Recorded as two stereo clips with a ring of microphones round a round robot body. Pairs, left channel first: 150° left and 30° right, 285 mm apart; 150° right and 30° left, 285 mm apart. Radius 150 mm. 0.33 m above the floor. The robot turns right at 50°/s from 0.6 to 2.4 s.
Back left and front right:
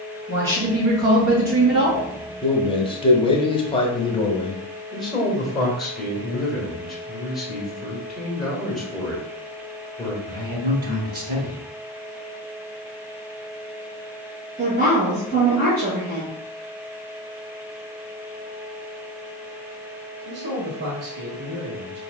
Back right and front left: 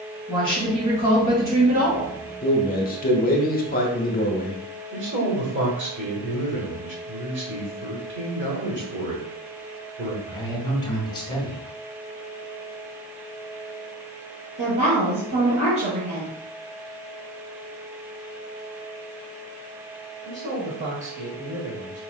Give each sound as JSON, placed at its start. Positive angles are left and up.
{"t": 0.3, "sound": "a woman speaking", "azimuth_deg": -65, "distance_m": 2.5}
{"t": 2.4, "sound": "a man speaking", "azimuth_deg": -155, "distance_m": 0.9}
{"t": 4.9, "sound": "a man speaking", "azimuth_deg": 60, "distance_m": 1.5}
{"t": 10.3, "sound": "a man speaking", "azimuth_deg": -80, "distance_m": 1.4}
{"t": 14.6, "sound": "a woman speaking", "azimuth_deg": 25, "distance_m": 1.7}
{"t": 20.2, "sound": "a man speaking", "azimuth_deg": -10, "distance_m": 1.5}